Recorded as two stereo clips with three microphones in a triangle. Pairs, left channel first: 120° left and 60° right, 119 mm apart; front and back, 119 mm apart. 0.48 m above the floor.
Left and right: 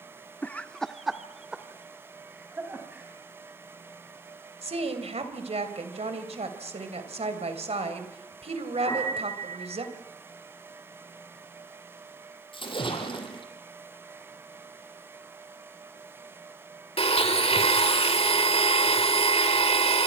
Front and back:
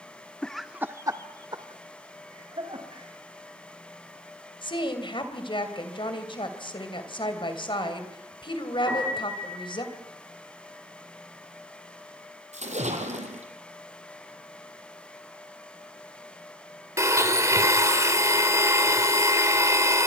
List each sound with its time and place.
0.4 s laughter: 65° left, 0.7 m; by 3.1 s 135° right, 3 m
4.6 s a woman speaking: 40° right, 2.5 m
8.9 s a piano: 75° left, 8 m
12.5 s a splash: 165° left, 3 m
17.0 s a blender: 120° left, 1.8 m